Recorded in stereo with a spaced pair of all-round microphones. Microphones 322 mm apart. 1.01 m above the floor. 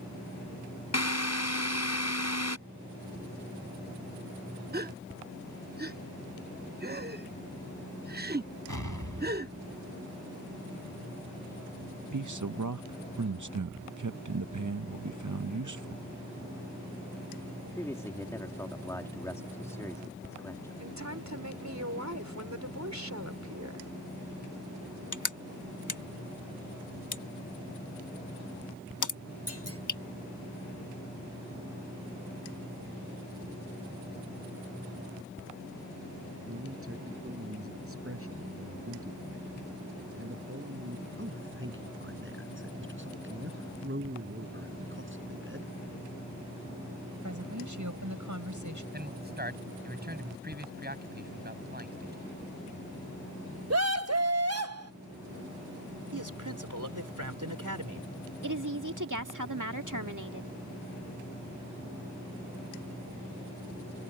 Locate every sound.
0.9 s a drill: 55° left (ahead or behind)
4.7 s a gasp: 30° right (ahead or behind)
8.7 s an explosion: 80° right
12.1 s a man speaking: 75° right (ahead or behind)
17.8 s a man speaking: 10° left (ahead or behind)
20.8 s a woman speaking: 60° right (ahead or behind)
25.1 s crushing: 75° left (ahead or behind)
29.5 s a clunk: 50° left (ahead or behind)
36.5 s a man speaking: 45° right (ahead or behind)
41.2 s a man speaking: 40° right (ahead or behind)
47.2 s a woman speaking: 75° right (ahead or behind)
48.9 s a man speaking: 30° right (ahead or behind)
53.7 s a scream: 55° right (ahead or behind)
56.1 s a man speaking: 85° right
58.4 s a woman speaking: 80° right